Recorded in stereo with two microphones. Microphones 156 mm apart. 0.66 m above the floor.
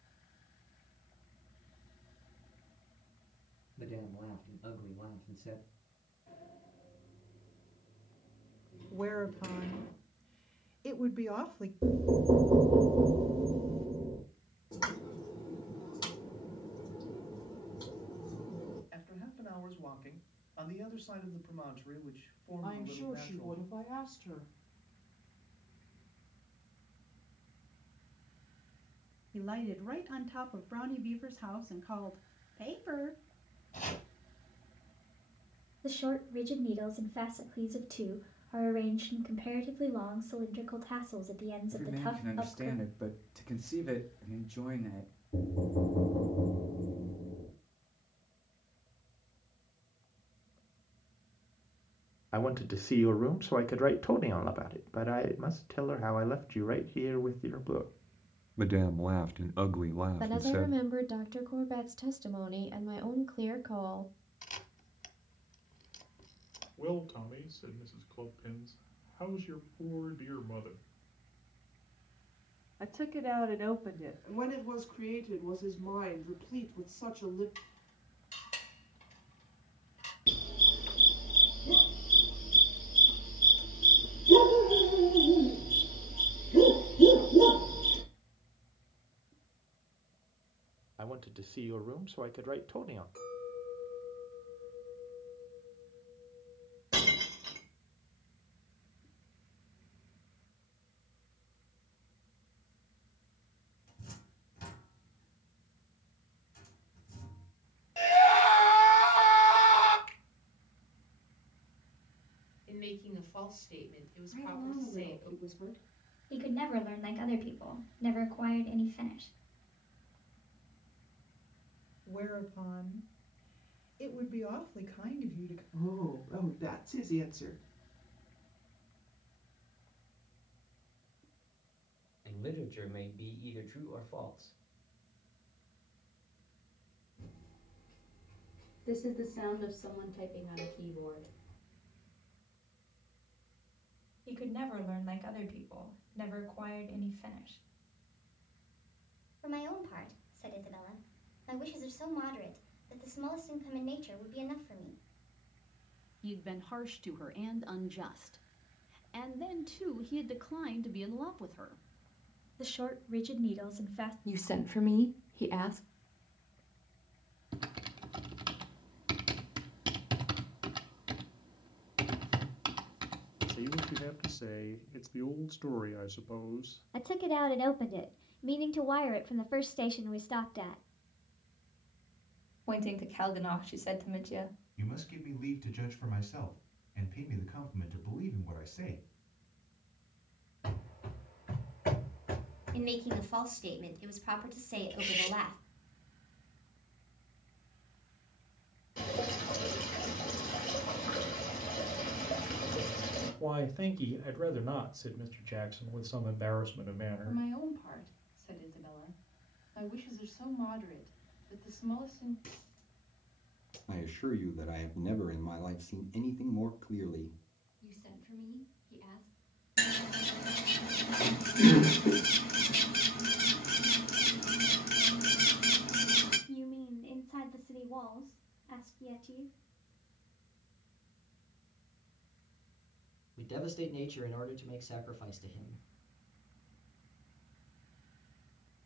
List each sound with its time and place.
3.8 s a man speaking: 55° left (ahead or behind), 4.5 m
6.3 s a sliding door: 65° left (ahead or behind), 5 m
8.9 s a woman speaking: 5° left (ahead or behind), 0.9 m
11.8 s knocking: 35° right (ahead or behind), 2 m
14.7 s a pop: 30° left (ahead or behind), 1.7 m
18.9 s a man speaking: 75° left (ahead or behind), 2.5 m
22.6 s a woman speaking: 30° left (ahead or behind), 1.8 m
29.3 s a woman speaking: 10° right (ahead or behind), 1.1 m
33.7 s chopping: 55° left (ahead or behind), 5 m
35.8 s a woman speaking: 20° right (ahead or behind), 1.7 m
41.7 s a man speaking: centre (ahead or behind), 1.4 m
45.3 s knocking: 80° left, 4 m
52.3 s a man speaking: 15° left (ahead or behind), 0.6 m
58.6 s a man speaking: 15° right (ahead or behind), 0.6 m
60.2 s a woman speaking: 25° right (ahead or behind), 0.7 m
64.4 s a camera shutter: 55° left (ahead or behind), 0.7 m
66.8 s a man speaking: 30° left (ahead or behind), 1.8 m
72.8 s a woman speaking: 20° right (ahead or behind), 1.1 m
74.2 s a woman speaking: 55° left (ahead or behind), 3 m
77.5 s dishes clattering: 50° left (ahead or behind), 1.4 m
80.3 s a dog barking: 60° left (ahead or behind), 5 m
91.0 s a man speaking: 35° right (ahead or behind), 0.6 m
93.2 s a clink: 75° left (ahead or behind), 4 m
96.9 s breaking glass: 25° right (ahead or behind), 1.4 m
103.9 s a cupboard door: 75° left (ahead or behind), 3.5 m
108.0 s a scream: 50° left (ahead or behind), 1.9 m
110.1 s a finger snap: 15° left (ahead or behind), 2 m
112.7 s a woman speaking: 75° left (ahead or behind), 4 m
114.3 s a woman speaking: 65° left (ahead or behind), 5 m
116.3 s a woman speaking: 70° left (ahead or behind), 3 m
122.1 s a woman speaking: 65° left (ahead or behind), 2 m
125.7 s a woman speaking: 30° left (ahead or behind), 1.5 m
132.2 s a man speaking: 25° left (ahead or behind), 2 m
137.2 s typing on a keyboard: 75° left (ahead or behind), 3.5 m
140.6 s a cowbell: 85° left, 3.5 m
144.3 s a woman speaking: 5° right (ahead or behind), 2.5 m
149.4 s a woman speaking: 70° left (ahead or behind), 3 m
156.2 s a woman speaking: 5° right (ahead or behind), 1.1 m
162.6 s a woman speaking: centre (ahead or behind), 1.1 m
164.2 s a woman speaking: 15° left (ahead or behind), 0.7 m
167.5 s typing on a keyboard: 30° right (ahead or behind), 0.6 m
173.5 s a man speaking: 25° left (ahead or behind), 0.6 m
176.9 s a woman speaking: 30° left (ahead or behind), 0.7 m
182.7 s a woman speaking: 40° left (ahead or behind), 1.3 m
184.8 s a man speaking: 80° left, 4 m
190.6 s running footsteps: 75° left (ahead or behind), 3 m; by 193.2 s 65° left (ahead or behind), 1.5 m
192.7 s a woman speaking: 60° right (ahead or behind), 1.6 m
194.9 s cutlery clinking: 55° left (ahead or behind), 1.2 m
199.0 s dripping: 70° left (ahead or behind), 3.5 m
203.4 s a man speaking: 25° right (ahead or behind), 1.2 m
207.2 s a woman speaking: 75° left (ahead or behind), 5 m
212.4 s a dropped coin: 65° left (ahead or behind), 4 m
213.9 s a man speaking: 45° left (ahead or behind), 1.1 m
217.8 s a woman speaking: 75° left (ahead or behind), 4 m
219.8 s a bird: 80° left, 1.4 m
226.5 s a woman speaking: 50° left (ahead or behind), 1.6 m
233.4 s a man speaking: 45° left (ahead or behind), 2 m